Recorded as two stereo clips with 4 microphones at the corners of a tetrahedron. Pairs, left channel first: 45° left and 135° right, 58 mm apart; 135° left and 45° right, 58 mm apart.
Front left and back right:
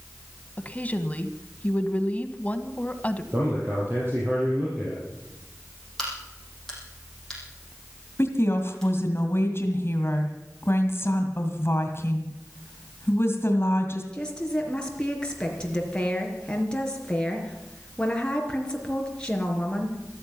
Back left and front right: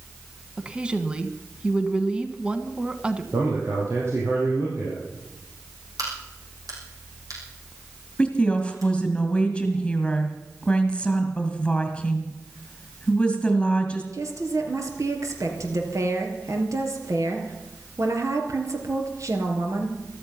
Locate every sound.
0.6 s a woman speaking: 10° left, 1.2 m
3.3 s a man speaking: 85° right, 5.5 m
6.0 s a crack: 35° right, 6.5 m
8.2 s a woman speaking: 60° left, 2 m
14.1 s a woman speaking: 30° right, 3.5 m